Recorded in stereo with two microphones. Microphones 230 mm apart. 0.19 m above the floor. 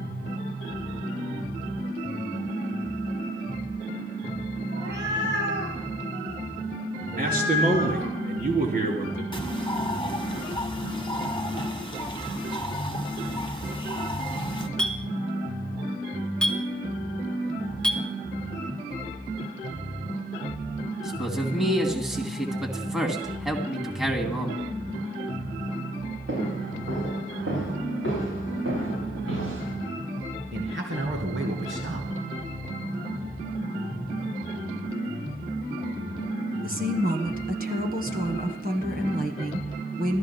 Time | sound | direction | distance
4.7 | a cat meowing | 50° right (ahead or behind) | 2.5 m
7.2 | a man speaking | 40° right (ahead or behind) | 3.5 m
9.3 | a bird | 20° left (ahead or behind) | 1.1 m
14.8 | a clink | 5° left (ahead or behind) | 1.5 m
21.0 | a man speaking | centre (ahead or behind) | 1.8 m
26.3 | footsteps | 65° right (ahead or behind) | 8 m
30.5 | a man speaking | 60° right (ahead or behind) | 2.5 m
36.6 | a woman speaking | 40° right (ahead or behind) | 1.5 m